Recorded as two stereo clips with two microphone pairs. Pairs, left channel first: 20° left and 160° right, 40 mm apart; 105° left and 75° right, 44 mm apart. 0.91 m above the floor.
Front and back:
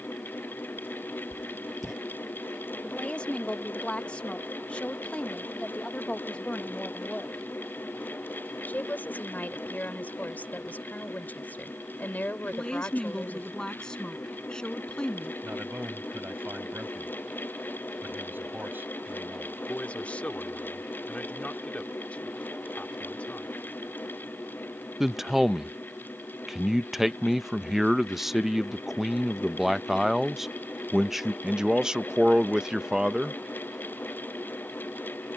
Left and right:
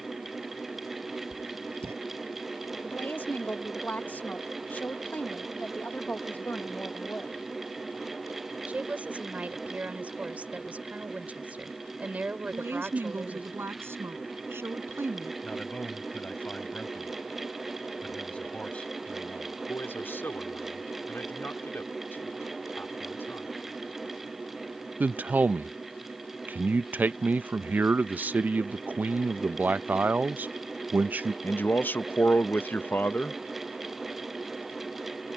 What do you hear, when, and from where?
1.3 s writing: 70° right
2.8 s a woman speaking: 70° left
8.7 s a woman speaking: 20° right
12.4 s a woman speaking: 50° right
15.4 s a man speaking: 165° left
19.7 s a man speaking: 70° left
25.0 s a man speaking: 80° right
31.4 s a man speaking: 130° left